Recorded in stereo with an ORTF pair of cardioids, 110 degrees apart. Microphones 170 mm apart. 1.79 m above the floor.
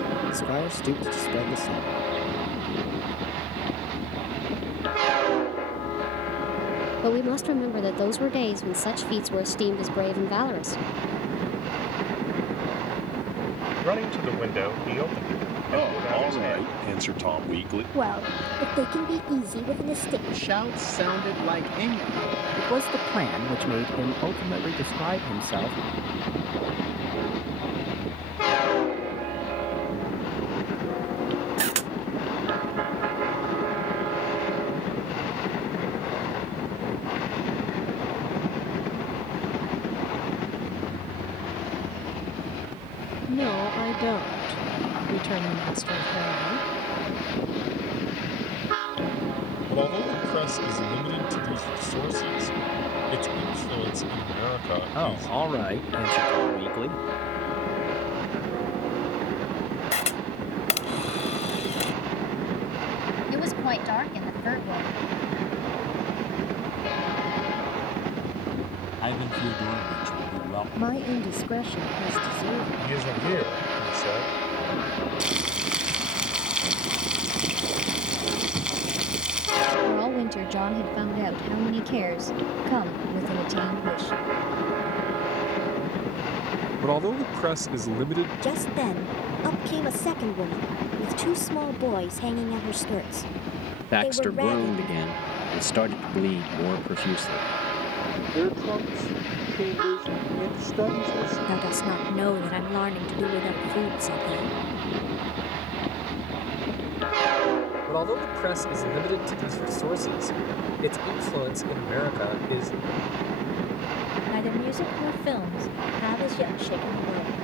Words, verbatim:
Squire stooped to spread the sun. But we must remember that those were days when such feats were esteemed as brave and valorous. Running to the window, he opened it. Oh, all right, answered Tom weakly. Well, if they can be easy with an estate. Shouts sounded like anger. It was the plan which made him ultimately describe himself. No, I don't, returned the master of Harrow. But although the press is limited to these resources, its influence in America oh, is... Oh, all right, answered Tom weakly. It was quite dark in the fir wood. Ivan Fyodorovich will be welcome. My indiscretion has deserved. He isn't here, he said. For all winter, John had found out how many cares come with an attained wish. But although the press is limited... Just then, up came a second woman with two small boys hanging at her skirts. Baxter groaned again and started to bleed more profusely. Their trunks, chambers, and studies was... Thou dost not know that I'm learning to do without food, said he. But although the press is limited to these resources, its influence in America is... Neither music nor films have as yet shaken the world.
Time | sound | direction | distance
0.3 | a man speaking | 45° left | ?
7.0 | a woman speaking | 35° left | ?
13.8 | a man speaking | 5° right | ?
15.7 | a man speaking | 60° right | ?
17.9 | a woman speaking | 25° right | ?
20.3 | a woman speaking | 60° right | ?
22.6 | a man speaking | 10° right | ?
31.6 | a camera shutter | 40° right | ?
43.3 | a woman speaking | 25° left | ?
49.7 | a man speaking | 45° left | ?
55.0 | a man speaking | 10° left | ?
59.9 | a camera shutter | 40° left | ?
63.3 | a woman speaking | 65° left | ?
69.0 | a man speaking | 35° left | ?
70.8 | a woman speaking | 30° left | ?
72.8 | a man speaking | 15° left | ?
75.2 | frying | 5° right | ?
79.8 | a woman speaking | 40° right | ?
86.8 | a man speaking | 20° right | ?
88.4 | a woman speaking | 45° left | ?
93.9 | a man speaking | 55° left | ?
98.3 | a man speaking | 20° right | ?
101.5 | a woman speaking | 60° left | ?
107.9 | a man speaking | 20° left | ?
114.3 | a woman speaking | 60° left | ?